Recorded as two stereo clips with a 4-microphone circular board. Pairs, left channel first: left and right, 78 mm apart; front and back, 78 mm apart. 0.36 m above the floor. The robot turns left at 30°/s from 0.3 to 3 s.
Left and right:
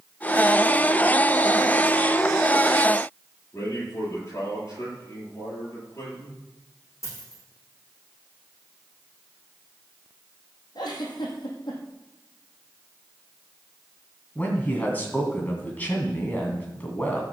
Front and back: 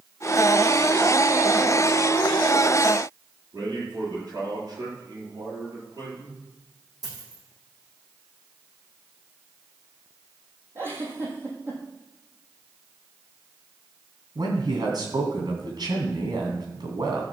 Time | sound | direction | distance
3.5 | a man speaking | 140° left | 7.5 m
7.0 | a dropped coin | 140° left | 6.5 m
10.8 | a giggle | 120° left | 3.5 m
14.3 | a man speaking | 160° left | 2.5 m